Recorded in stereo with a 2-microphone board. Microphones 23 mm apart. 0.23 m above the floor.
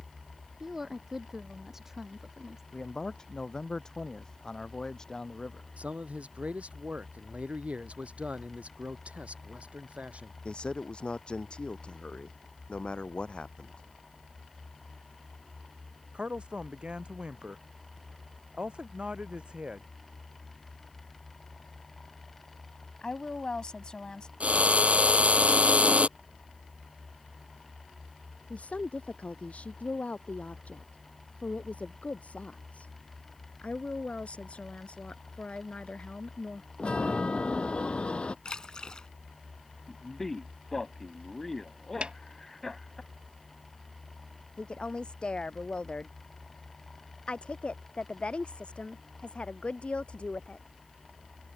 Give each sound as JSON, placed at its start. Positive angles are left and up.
{"t": 0.6, "sound": "a woman speaking", "side_deg": -15}
{"t": 2.7, "sound": "a man speaking", "side_deg": 30}
{"t": 5.8, "sound": "a man speaking", "side_deg": -70}
{"t": 10.4, "sound": "a man speaking", "side_deg": 50}
{"t": 16.1, "sound": "a man speaking", "side_deg": -50}
{"t": 23.0, "sound": "a woman speaking", "side_deg": 35}
{"t": 24.4, "sound": "a drill", "side_deg": -75}
{"t": 28.5, "sound": "a woman speaking", "side_deg": 80}
{"t": 33.6, "sound": "a woman speaking", "side_deg": 65}
{"t": 36.8, "sound": "a chime", "side_deg": 50}
{"t": 38.5, "sound": "a splash", "side_deg": 35}
{"t": 39.9, "sound": "a man speaking", "side_deg": 15}
{"t": 42.0, "sound": "a snare drum", "side_deg": -50}
{"t": 44.6, "sound": "a woman speaking", "side_deg": 50}
{"t": 47.3, "sound": "a woman speaking", "side_deg": 50}